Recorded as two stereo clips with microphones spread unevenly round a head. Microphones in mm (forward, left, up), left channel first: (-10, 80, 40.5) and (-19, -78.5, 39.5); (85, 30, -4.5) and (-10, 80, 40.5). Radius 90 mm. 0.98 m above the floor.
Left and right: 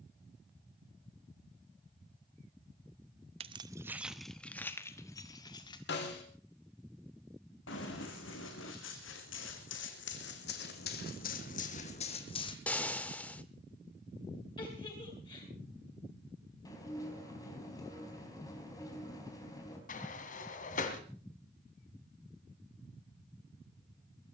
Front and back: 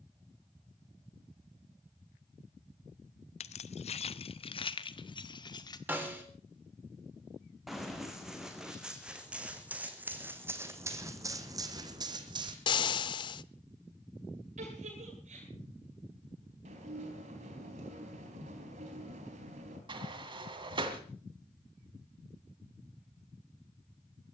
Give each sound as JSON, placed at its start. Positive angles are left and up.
{"t": 3.4, "sound": "keys jangling", "azimuth_deg": -40, "distance_m": 0.7}
{"t": 5.9, "sound": "a snare drum", "azimuth_deg": 75, "distance_m": 4.0}
{"t": 7.7, "sound": "running footsteps", "azimuth_deg": 70, "distance_m": 3.5}
{"t": 12.7, "sound": "frying", "azimuth_deg": 15, "distance_m": 0.6}
{"t": 14.6, "sound": "a giggle", "azimuth_deg": 150, "distance_m": 10.0}
{"t": 16.6, "sound": "dishes clattering", "azimuth_deg": 155, "distance_m": 4.5}
{"t": 19.9, "sound": "a sliding door", "azimuth_deg": 125, "distance_m": 2.0}